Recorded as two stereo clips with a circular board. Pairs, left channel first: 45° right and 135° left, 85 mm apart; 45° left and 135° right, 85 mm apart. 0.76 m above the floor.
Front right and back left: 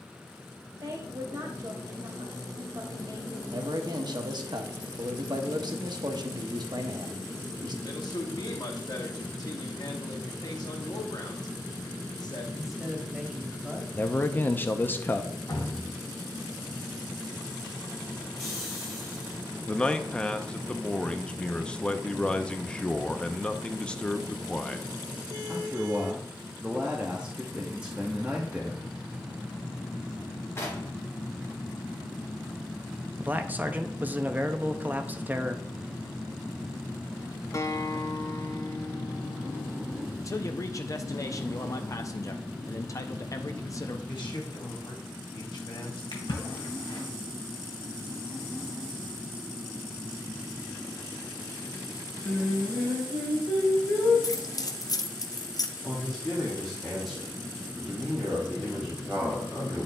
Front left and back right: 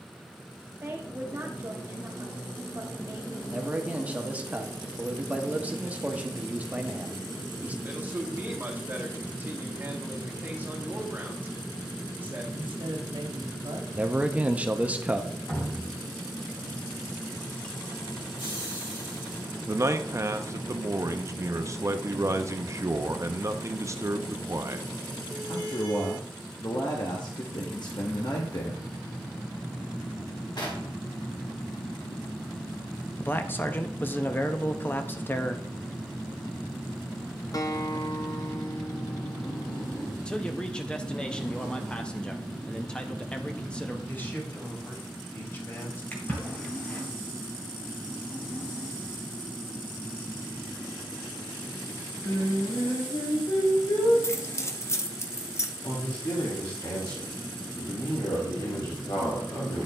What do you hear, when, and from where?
0.8 s a woman speaking: 170° left, 1.7 m
3.5 s a man speaking: 155° left, 1.0 m
7.8 s a man speaking: 70° right, 1.3 m
12.5 s a woman speaking: 135° right, 1.1 m
13.9 s a man speaking: 80° right, 0.6 m
15.5 s dripping: 25° right, 2 m
18.4 s laughter: 45° left, 4 m
19.7 s a man speaking: 115° right, 0.5 m
25.5 s a man speaking: 60° left, 0.9 m
30.6 s knocking: 15° left, 2 m
33.2 s a man speaking: 85° left, 0.6 m
37.5 s a guitar: 5° left, 0.6 m
40.2 s a man speaking: 30° right, 0.6 m
44.1 s a man speaking: 20° right, 2 m
46.1 s a splash: 20° right, 2.0 m
52.2 s singing: 20° left, 3.5 m
54.2 s keys jangling: 10° right, 0.5 m
55.8 s a man speaking: 45° left, 1.7 m